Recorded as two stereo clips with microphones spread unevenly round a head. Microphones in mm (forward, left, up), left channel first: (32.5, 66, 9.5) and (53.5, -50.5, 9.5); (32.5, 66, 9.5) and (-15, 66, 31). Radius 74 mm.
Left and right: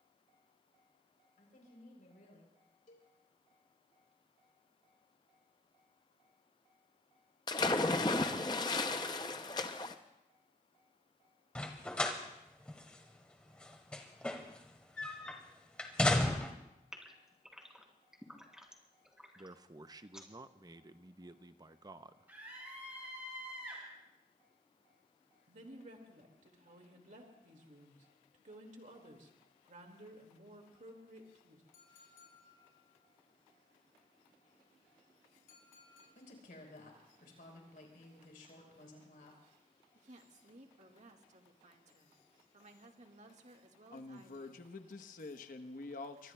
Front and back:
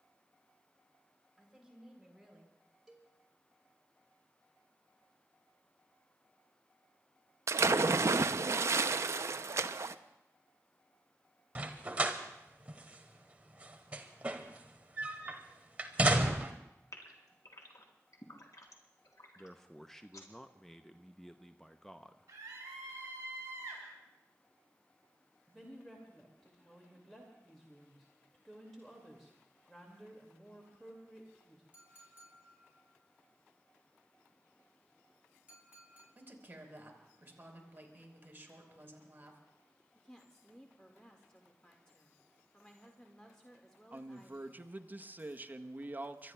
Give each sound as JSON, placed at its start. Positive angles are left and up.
{"t": 1.4, "sound": "a woman speaking", "azimuth_deg": 100, "distance_m": 3.5}
{"t": 2.9, "sound": "a cowbell", "azimuth_deg": 100, "distance_m": 3.5}
{"t": 7.5, "sound": "a splash", "azimuth_deg": 165, "distance_m": 0.5}
{"t": 11.6, "sound": "a dog barking", "azimuth_deg": 180, "distance_m": 1.0}
{"t": 16.9, "sound": "a gasp", "azimuth_deg": 5, "distance_m": 2.5}
{"t": 19.4, "sound": "a man speaking", "azimuth_deg": -50, "distance_m": 0.6}
{"t": 22.3, "sound": "a scream", "azimuth_deg": -155, "distance_m": 3.0}
{"t": 25.5, "sound": "a woman speaking", "azimuth_deg": -75, "distance_m": 2.0}
{"t": 31.7, "sound": "a clink", "azimuth_deg": 120, "distance_m": 6.0}
{"t": 36.1, "sound": "a woman speaking", "azimuth_deg": 130, "distance_m": 4.5}
{"t": 40.0, "sound": "a woman speaking", "azimuth_deg": -70, "distance_m": 1.6}
{"t": 43.9, "sound": "a woman speaking", "azimuth_deg": 120, "distance_m": 1.0}